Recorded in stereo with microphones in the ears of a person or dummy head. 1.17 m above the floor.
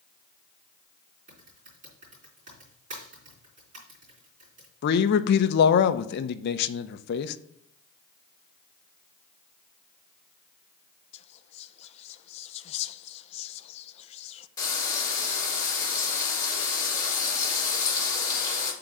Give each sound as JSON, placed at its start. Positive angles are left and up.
{"t": 1.3, "sound": "typing on a keyboard", "side_deg": -45, "distance_m": 3.5}
{"t": 4.8, "sound": "a man speaking", "side_deg": 65, "distance_m": 0.7}
{"t": 11.1, "sound": "whispering", "side_deg": 40, "distance_m": 0.6}
{"t": 14.6, "sound": "frying", "side_deg": 25, "distance_m": 4.0}